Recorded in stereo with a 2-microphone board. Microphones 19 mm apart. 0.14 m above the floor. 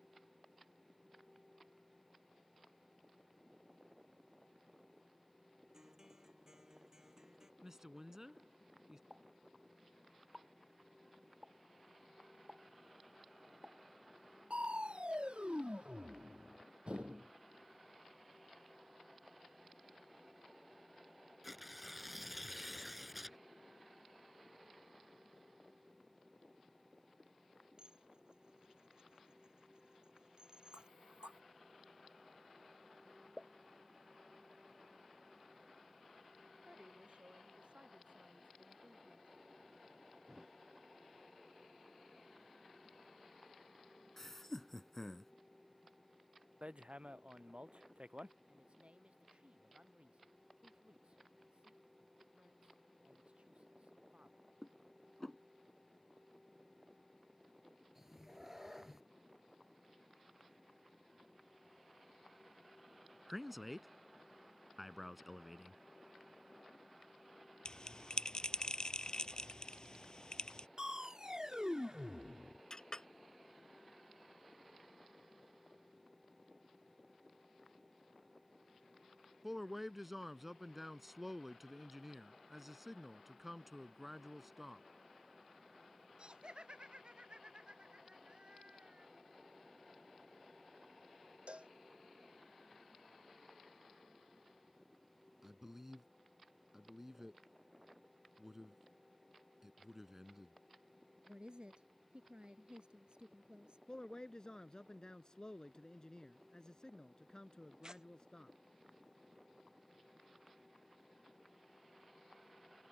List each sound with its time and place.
5.7 s a guitar: 30° right (ahead or behind)
7.6 s a woman speaking: 25° right (ahead or behind)
9.1 s a pop: 55° right (ahead or behind)
14.5 s crushing: 65° right (ahead or behind)
21.4 s tearing paper: centre (ahead or behind)
27.8 s dishes clattering: 45° right (ahead or behind)
30.7 s knocking: 75° right (ahead or behind)
33.4 s a pop: 25° right (ahead or behind)
36.6 s a woman speaking: 75° right (ahead or behind)
40.3 s a thud: 25° right (ahead or behind)
44.2 s laughter: 15° left (ahead or behind)
46.6 s hammering: 75° right (ahead or behind)
48.5 s a man speaking: 70° right (ahead or behind)
54.6 s dishes clattering: 15° left (ahead or behind)
58.0 s a cat meowing: 20° right (ahead or behind)
63.3 s a man speaking: 5° right (ahead or behind)
67.7 s a bell: 45° left (ahead or behind)
70.8 s crushing: 35° right (ahead or behind)
72.7 s a clink: 40° left (ahead or behind)
79.4 s a man speaking: 10° right (ahead or behind)
86.2 s laughter: 50° right (ahead or behind)
91.5 s a cowbell: 75° right (ahead or behind)
95.4 s a man speaking: 20° right (ahead or behind)
101.3 s a woman speaking: 55° right (ahead or behind)
103.9 s a man speaking: 40° left (ahead or behind)
107.8 s tearing paper: 40° right (ahead or behind)